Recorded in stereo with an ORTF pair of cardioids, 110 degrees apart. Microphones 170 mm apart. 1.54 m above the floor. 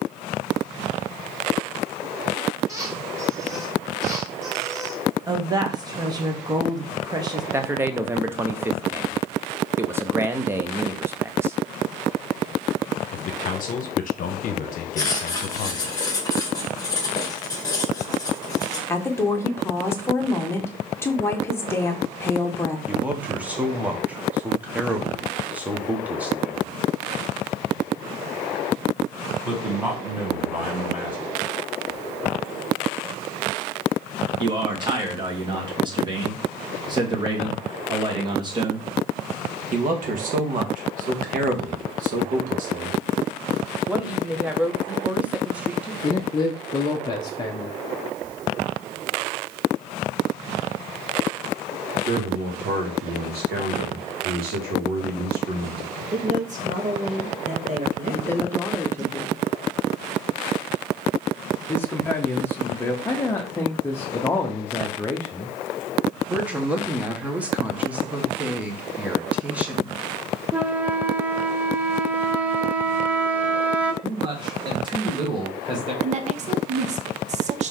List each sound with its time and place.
2.7 s a squeak: 20° right, 1.4 m
5.3 s a woman speaking: 25° right, 1.3 m
7.5 s a man speaking: 15° right, 0.8 m
13.1 s a man speaking: 55° left, 1.0 m
15.0 s writing: 20° left, 1.4 m
18.9 s a woman speaking: 15° left, 1.2 m
22.9 s a man speaking: 10° right, 1.2 m
29.4 s a man speaking: 10° right, 2 m
34.4 s a man speaking: 25° right, 1.7 m
39.7 s a man speaking: 55° right, 1.5 m
43.9 s a woman speaking: 10° right, 1.2 m
46.0 s a man speaking: 25° left, 0.5 m
52.0 s a man speaking: 70° right, 1.8 m
56.1 s a man speaking: 50° right, 1.7 m
58.0 s a woman speaking: 15° left, 1.3 m
61.7 s a man speaking: 10° left, 0.9 m
63.0 s a man speaking: 15° left, 0.8 m
66.3 s a woman speaking: 10° right, 1.2 m
70.5 s a flute: 10° right, 0.5 m
74.0 s a man speaking: 25° right, 1.5 m
76.0 s a woman speaking: 45° right, 0.8 m